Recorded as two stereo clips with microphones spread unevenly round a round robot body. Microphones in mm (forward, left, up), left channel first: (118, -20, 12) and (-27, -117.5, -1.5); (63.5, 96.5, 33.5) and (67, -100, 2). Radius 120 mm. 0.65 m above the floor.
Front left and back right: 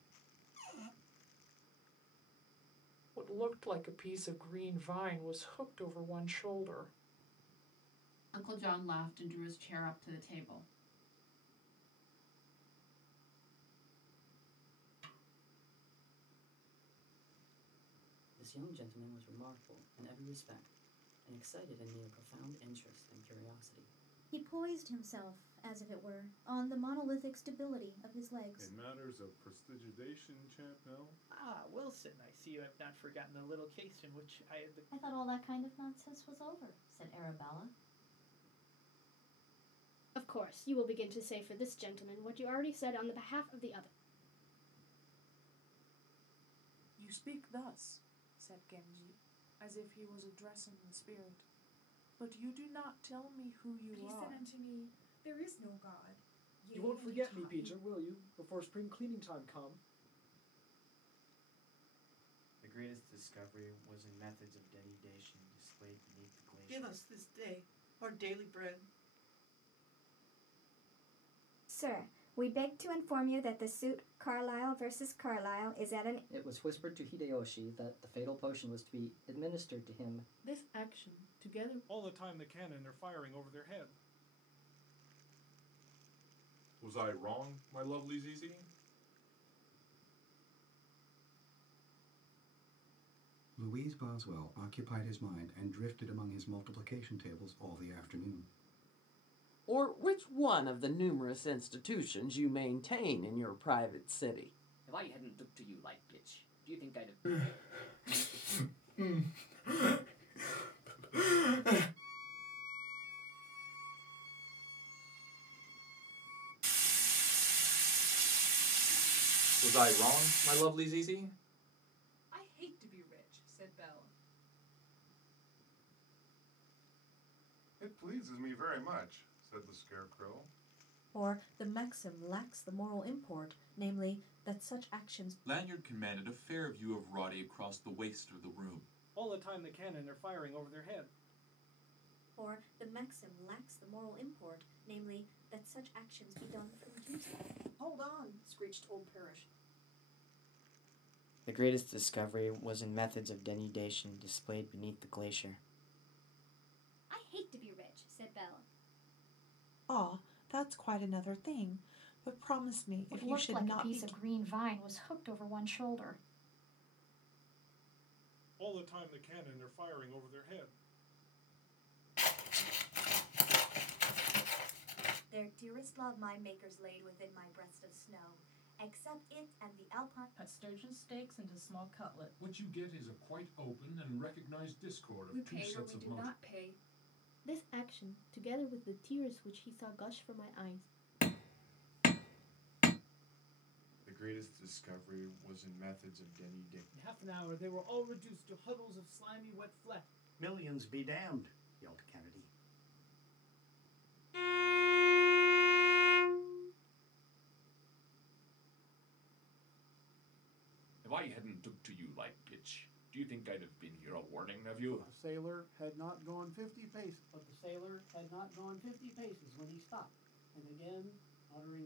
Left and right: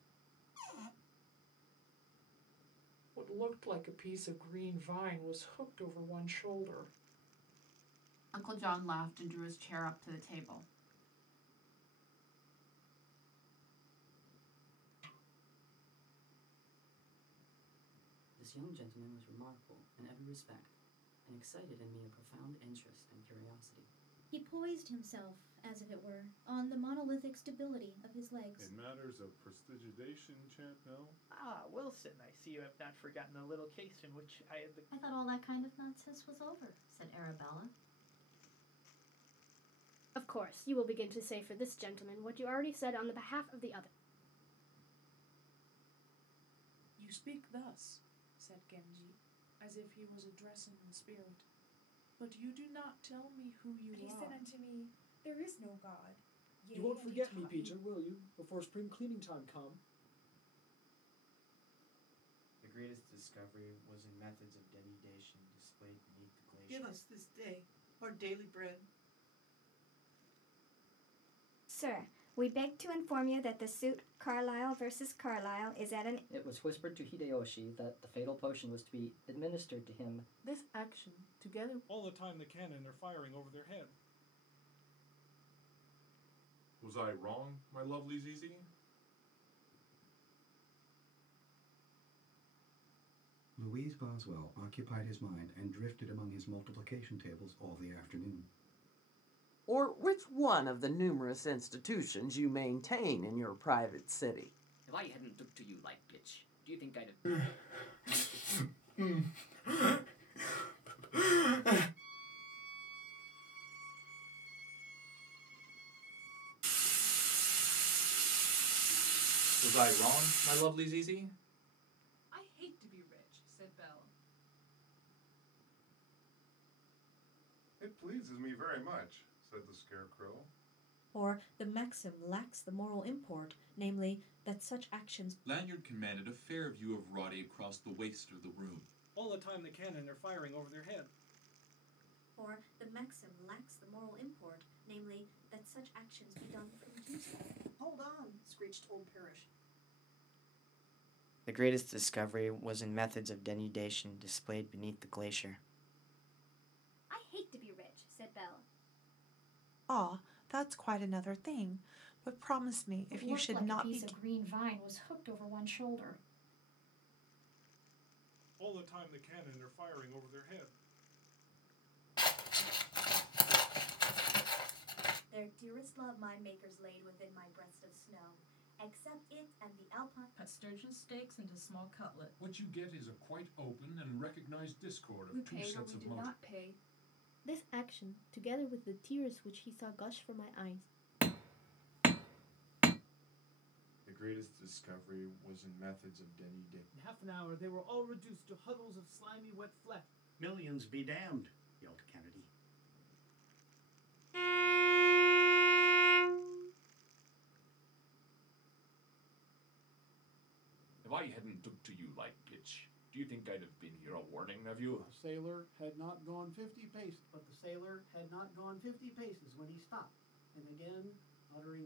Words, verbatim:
What looked like a piece of green vine was hooked over one shoulder. Uncle John laughed and drew his chair up to the table. This young gentleman was remarkable in every respect, and excited in me a profound interest and curiosity. He poised himself, as if it were, on the monolithic stability of his legs. In matters of prestidigitation, Champnell? Ah, Wilson, I see you have not forgotten the little case in which I had the... I thought all that kind of nonsense was over, said Arabella. Of course, you will begin to say for this gentleman what you already said on the behalf of the other. You speak thus, said Genji, as if he was addressing the spirit. But you do not tell me who you but are. He said unto me, there is no God. Yea, you won't forget me, Peter, will you, before spring cleaning time come? The greatest discovery was in methods of denudation displayed beneath the glacier. Give us this day our daily bread. Sir, we beg to inform you that the suit Carlisle versus Carlisle is at an... It was whispered to Hideyoshi that the fatal potion was to be administered to him. This action, together... All the time the cannon are firing over their head. Was I wrong, my lovely Zizi? Louise Boswell occupied his mind and drifted among his multiplication tables all the afternoon. Or which one of the numerous institutions you maintain in your private city? If I hadn't looked to you like bitch, do you think I'd have... Was I wrong, my lovely Zizi? I hate to be rich, said Belle. It pleases me very much, said the Scarecrow. Or the maxim lacks the moral import, namely, that such actions... Lanyard commanded a fair view of Roddy across the waist of the room. All the time the cannon are firing over their head. Or the maxim lacks the moral import, namely, that such actions be done from duty. Hold on, screeched old Parrish. The greatest discovery was in methods of denudation displayed beneath the glacier. I hate to be rich, said Belle. Ah, that's quite another thing. But promise me, if you should not be... It looked like a piece of green vine was hooked over one shoulder. All the time the cannon are firing over their head. Their dearest love my makers laid within my breast of snow. Accept it and the alpine... Cut sturgeon steaks into small cutlet. What you get is a quite open and recognized discord of we two pay sets or we of... We do not pay. This action, together with the tears which he saw gush from my eyes. The greatest discovery was in methods of denudation. In half an hour, they were all reduced to huddles of slimy, wet flesh. Millions be damned, yelled Kennedy. If I hadn't took to you like bitch, do you think I'd have been here a warning of you? The sailor had not gone fifty paces, but the sailor had not gone fifty paces when he stopped, and again, uttering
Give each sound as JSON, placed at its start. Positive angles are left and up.
{"t": 0.6, "sound": "a cupboard door", "azimuth_deg": 100, "distance_m": 1.6}
{"t": 3.2, "sound": "a woman speaking", "azimuth_deg": -60, "distance_m": 1.5}
{"t": 8.3, "sound": "a woman speaking", "azimuth_deg": 10, "distance_m": 2.0}
{"t": 15.0, "sound": "a snare drum", "azimuth_deg": -140, "distance_m": 2.5}
{"t": 18.4, "sound": "a man speaking", "azimuth_deg": -100, "distance_m": 2.5}
{"t": 24.3, "sound": "a woman speaking", "azimuth_deg": -80, "distance_m": 1.4}
{"t": 28.6, "sound": "a man speaking", "azimuth_deg": -45, "distance_m": 0.9}
{"t": 31.3, "sound": "a man speaking", "azimuth_deg": -175, "distance_m": 0.8}
{"t": 34.9, "sound": "a woman speaking", "azimuth_deg": 100, "distance_m": 1.7}
{"t": 40.1, "sound": "a woman speaking", "azimuth_deg": 5, "distance_m": 0.6}
{"t": 47.0, "sound": "a woman speaking", "azimuth_deg": -75, "distance_m": 1.2}
{"t": 53.9, "sound": "a woman speaking", "azimuth_deg": 35, "distance_m": 1.3}
{"t": 56.7, "sound": "a man speaking", "azimuth_deg": 120, "distance_m": 1.1}
{"t": 62.6, "sound": "a man speaking", "azimuth_deg": -125, "distance_m": 2.0}
{"t": 66.7, "sound": "a man speaking", "azimuth_deg": -130, "distance_m": 1.8}
{"t": 71.7, "sound": "a woman speaking", "azimuth_deg": -155, "distance_m": 1.1}
{"t": 76.3, "sound": "a man speaking", "azimuth_deg": 180, "distance_m": 1.1}
{"t": 80.4, "sound": "a woman speaking", "azimuth_deg": 10, "distance_m": 1.1}
{"t": 81.9, "sound": "a man speaking", "azimuth_deg": 130, "distance_m": 0.7}
{"t": 86.8, "sound": "a man speaking", "azimuth_deg": -100, "distance_m": 2.5}
{"t": 93.6, "sound": "a man speaking", "azimuth_deg": -150, "distance_m": 2.5}
{"t": 99.7, "sound": "a woman speaking", "azimuth_deg": 15, "distance_m": 0.5}
{"t": 104.9, "sound": "a man speaking", "azimuth_deg": 110, "distance_m": 0.9}
{"t": 107.2, "sound": "crying", "azimuth_deg": 45, "distance_m": 1.2}
{"t": 112.0, "sound": "a violin", "azimuth_deg": -135, "distance_m": 3.0}
{"t": 116.6, "sound": "frying", "azimuth_deg": -115, "distance_m": 2.5}
{"t": 119.6, "sound": "a man speaking", "azimuth_deg": -80, "distance_m": 1.8}
{"t": 122.3, "sound": "a woman speaking", "azimuth_deg": -115, "distance_m": 3.0}
{"t": 127.8, "sound": "a man speaking", "azimuth_deg": -135, "distance_m": 3.0}
{"t": 131.1, "sound": "a woman speaking", "azimuth_deg": 75, "distance_m": 0.8}
{"t": 135.4, "sound": "a man speaking", "azimuth_deg": -75, "distance_m": 2.0}
{"t": 139.2, "sound": "a man speaking", "azimuth_deg": 135, "distance_m": 0.8}
{"t": 142.4, "sound": "a woman speaking", "azimuth_deg": -100, "distance_m": 2.0}
{"t": 146.4, "sound": "footsteps", "azimuth_deg": -115, "distance_m": 0.6}
{"t": 147.8, "sound": "a woman speaking", "azimuth_deg": -95, "distance_m": 2.0}
{"t": 151.5, "sound": "a man speaking", "azimuth_deg": -10, "distance_m": 0.5}
{"t": 157.1, "sound": "a woman speaking", "azimuth_deg": 180, "distance_m": 0.9}
{"t": 159.9, "sound": "a woman speaking", "azimuth_deg": -10, "distance_m": 0.9}
{"t": 163.1, "sound": "a woman speaking", "azimuth_deg": -60, "distance_m": 1.8}
{"t": 168.6, "sound": "a man speaking", "azimuth_deg": -105, "distance_m": 1.4}
{"t": 172.2, "sound": "scissors", "azimuth_deg": 45, "distance_m": 0.5}
{"t": 175.3, "sound": "a woman speaking", "azimuth_deg": -135, "distance_m": 3.0}
{"t": 180.4, "sound": "a woman speaking", "azimuth_deg": 130, "distance_m": 1.3}
{"t": 182.4, "sound": "a man speaking", "azimuth_deg": 65, "distance_m": 1.3}
{"t": 185.3, "sound": "a woman speaking", "azimuth_deg": -155, "distance_m": 2.0}
{"t": 187.4, "sound": "a woman speaking", "azimuth_deg": 55, "distance_m": 0.5}
{"t": 191.2, "sound": "hammering", "azimuth_deg": -10, "distance_m": 1.1}
{"t": 194.1, "sound": "a man speaking", "azimuth_deg": -125, "distance_m": 2.0}
{"t": 196.9, "sound": "a man speaking", "azimuth_deg": -115, "distance_m": 2.0}
{"t": 200.4, "sound": "a man speaking", "azimuth_deg": -80, "distance_m": 2.0}
{"t": 204.3, "sound": "a violin", "azimuth_deg": 10, "distance_m": 1.0}
{"t": 211.0, "sound": "a man speaking", "azimuth_deg": -135, "distance_m": 1.2}
{"t": 214.9, "sound": "a man speaking", "azimuth_deg": -90, "distance_m": 0.9}
{"t": 217.3, "sound": "a man speaking", "azimuth_deg": 100, "distance_m": 1.7}